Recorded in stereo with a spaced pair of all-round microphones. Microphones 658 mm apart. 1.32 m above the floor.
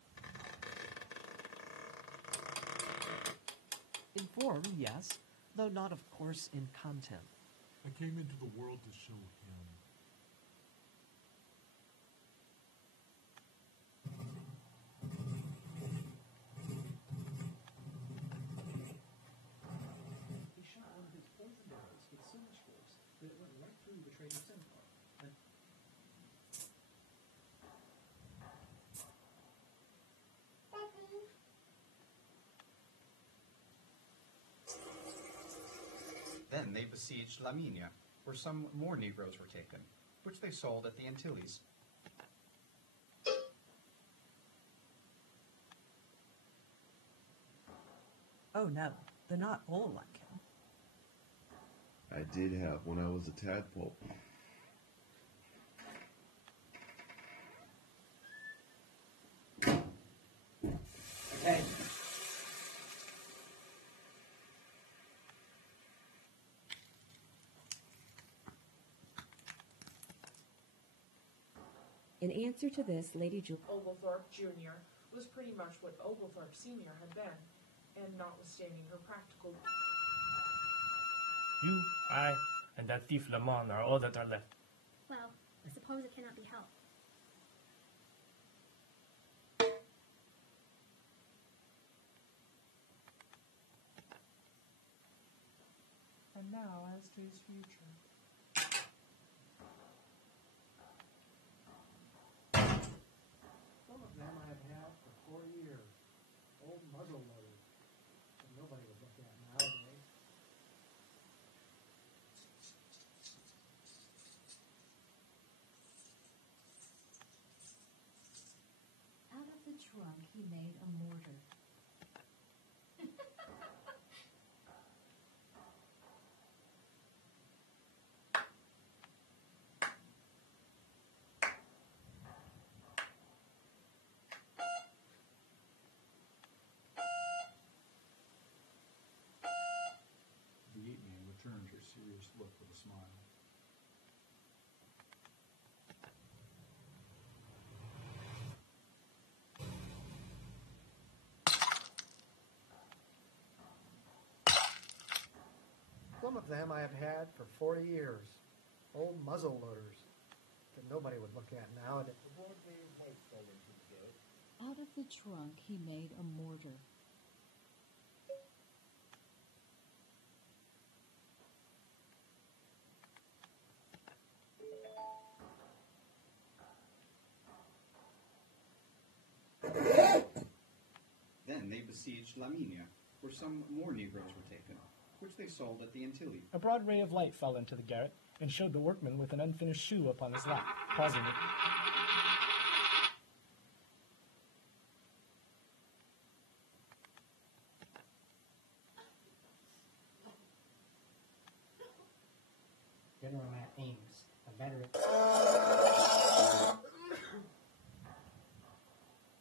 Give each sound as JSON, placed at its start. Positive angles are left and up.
{"t": 0.2, "sound": "a squeak", "side_deg": 75, "distance_m": 1.0}
{"t": 2.3, "sound": "ticking", "side_deg": -40, "distance_m": 1.3}
{"t": 4.2, "sound": "a man speaking", "side_deg": -40, "distance_m": 0.5}
{"t": 7.8, "sound": "a man speaking", "side_deg": -35, "distance_m": 1.1}
{"t": 14.0, "sound": "writing", "side_deg": 5, "distance_m": 7.0}
{"t": 20.6, "sound": "a man speaking", "side_deg": 15, "distance_m": 3.0}
{"t": 24.3, "sound": "crumpling", "side_deg": -70, "distance_m": 0.8}
{"t": 30.7, "sound": "a child speaking", "side_deg": -5, "distance_m": 4.0}
{"t": 34.7, "sound": "a running tap", "side_deg": -5, "distance_m": 5.0}
{"t": 36.5, "sound": "a man speaking", "side_deg": -50, "distance_m": 1.3}
{"t": 43.3, "sound": "a cowbell", "side_deg": 60, "distance_m": 0.6}
{"t": 48.5, "sound": "a woman speaking", "side_deg": -45, "distance_m": 0.7}
{"t": 52.1, "sound": "a man speaking", "side_deg": 15, "distance_m": 0.9}
{"t": 54.0, "sound": "a door slam", "side_deg": -15, "distance_m": 2.5}
{"t": 60.9, "sound": "frying", "side_deg": 65, "distance_m": 1.3}
{"t": 66.7, "sound": "tearing paper", "side_deg": -30, "distance_m": 0.9}
{"t": 72.2, "sound": "a woman speaking", "side_deg": -15, "distance_m": 0.6}
{"t": 73.7, "sound": "a woman speaking", "side_deg": 25, "distance_m": 4.0}
{"t": 79.6, "sound": "a flute", "side_deg": 65, "distance_m": 0.8}
{"t": 81.6, "sound": "a man speaking", "side_deg": -45, "distance_m": 1.0}
{"t": 85.1, "sound": "a woman speaking", "side_deg": -15, "distance_m": 1.1}
{"t": 89.6, "sound": "a snare drum", "side_deg": -15, "distance_m": 0.7}
{"t": 96.3, "sound": "a woman speaking", "side_deg": 50, "distance_m": 0.9}
{"t": 98.5, "sound": "a camera shutter", "side_deg": -10, "distance_m": 3.0}
{"t": 102.5, "sound": "a door slam", "side_deg": 15, "distance_m": 6.0}
{"t": 103.9, "sound": "a man speaking", "side_deg": 5, "distance_m": 3.5}
{"t": 109.6, "sound": "tapping", "side_deg": 50, "distance_m": 2.5}
{"t": 112.3, "sound": "a dropped coin", "side_deg": -5, "distance_m": 6.5}
{"t": 119.3, "sound": "a woman speaking", "side_deg": 10, "distance_m": 6.0}
{"t": 123.0, "sound": "a giggle", "side_deg": 0, "distance_m": 6.5}
{"t": 128.3, "sound": "a clap", "side_deg": 10, "distance_m": 2.5}
{"t": 134.6, "sound": "a doorbell", "side_deg": 0, "distance_m": 3.5}
{"t": 140.7, "sound": "a man speaking", "side_deg": 30, "distance_m": 2.5}
{"t": 146.1, "sound": "an explosion", "side_deg": -10, "distance_m": 4.5}
{"t": 151.5, "sound": "breaking glass", "side_deg": 50, "distance_m": 0.7}
{"t": 156.2, "sound": "a man speaking", "side_deg": -70, "distance_m": 1.2}
{"t": 162.2, "sound": "a man speaking", "side_deg": 55, "distance_m": 1.8}
{"t": 164.6, "sound": "a woman speaking", "side_deg": 10, "distance_m": 0.7}
{"t": 168.3, "sound": "a cowbell", "side_deg": -60, "distance_m": 0.7}
{"t": 174.6, "sound": "a ringtone", "side_deg": 15, "distance_m": 4.0}
{"t": 179.6, "sound": "a zipper", "side_deg": -15, "distance_m": 0.9}
{"t": 181.4, "sound": "a man speaking", "side_deg": -10, "distance_m": 2.5}
{"t": 186.5, "sound": "a man speaking", "side_deg": 50, "distance_m": 0.6}
{"t": 190.3, "sound": "a dropped coin", "side_deg": -25, "distance_m": 1.0}
{"t": 199.0, "sound": "crying", "side_deg": -20, "distance_m": 3.5}
{"t": 203.2, "sound": "a man speaking", "side_deg": 10, "distance_m": 6.0}
{"t": 204.9, "sound": "a blender", "side_deg": 45, "distance_m": 1.2}
{"t": 206.8, "sound": "a sneeze", "side_deg": 80, "distance_m": 1.3}